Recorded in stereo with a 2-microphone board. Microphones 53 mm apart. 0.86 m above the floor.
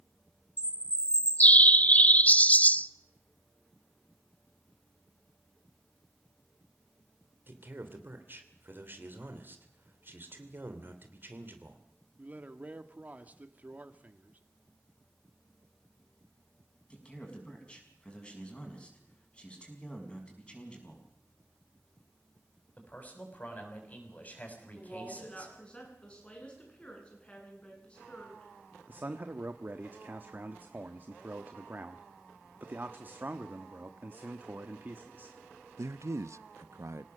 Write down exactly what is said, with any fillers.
Take care of the birch, for though she is honest, she is too young not to be changeable. We let a rare prize slip through our fingers. Take care of the birch, for though she is honest, she is too young not to be changeable. The personal pronoun in English has three the cases. The wall did not present the slightest appearance of having been disturbed. The son had a rope ready to cast round its horns and throw it to the ground, but the ox was stronger than the rope and soon tore it in pieces. There it is, cried,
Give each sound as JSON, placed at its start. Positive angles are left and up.
{"t": 0.6, "sound": "a bird", "side_deg": 25, "distance_m": 0.6}
{"t": 7.5, "sound": "a man speaking", "side_deg": -40, "distance_m": 3.0}
{"t": 12.2, "sound": "a man speaking", "side_deg": -30, "distance_m": 1.7}
{"t": 16.9, "sound": "a man speaking", "side_deg": 20, "distance_m": 6.0}
{"t": 22.8, "sound": "a man speaking", "side_deg": 30, "distance_m": 6.5}
{"t": 24.8, "sound": "a woman speaking", "side_deg": 20, "distance_m": 9.5}
{"t": 28.9, "sound": "a man speaking", "side_deg": -35, "distance_m": 1.2}
{"t": 35.8, "sound": "a man speaking", "side_deg": -65, "distance_m": 0.6}